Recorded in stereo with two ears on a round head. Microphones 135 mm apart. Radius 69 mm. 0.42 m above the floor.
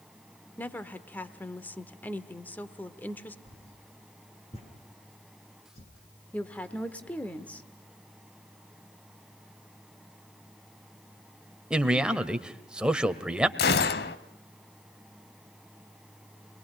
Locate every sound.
0.6 s a woman speaking: 10° left (ahead or behind), 1.3 m
3.5 s a whoosh: 40° left (ahead or behind), 5.5 m
6.3 s a woman speaking: 10° left (ahead or behind), 1.3 m
11.7 s a man speaking: 5° right (ahead or behind), 1.4 m
13.6 s a gunshot: 65° left (ahead or behind), 1.1 m